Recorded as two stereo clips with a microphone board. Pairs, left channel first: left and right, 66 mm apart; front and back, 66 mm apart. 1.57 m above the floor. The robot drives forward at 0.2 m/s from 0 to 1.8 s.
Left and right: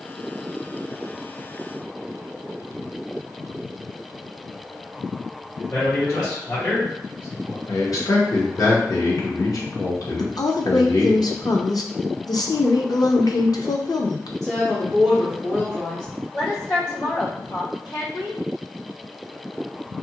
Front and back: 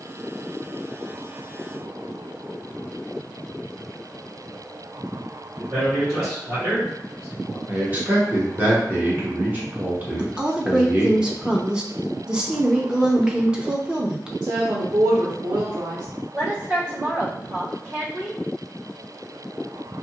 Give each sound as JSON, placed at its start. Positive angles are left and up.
{"t": 5.6, "sound": "a man speaking", "azimuth_deg": 130, "distance_m": 1.1}
{"t": 7.7, "sound": "a man speaking", "azimuth_deg": 120, "distance_m": 1.0}
{"t": 10.2, "sound": "a woman speaking", "azimuth_deg": 105, "distance_m": 0.5}
{"t": 14.4, "sound": "a woman speaking", "azimuth_deg": 175, "distance_m": 0.8}
{"t": 16.3, "sound": "a woman speaking", "azimuth_deg": 130, "distance_m": 1.1}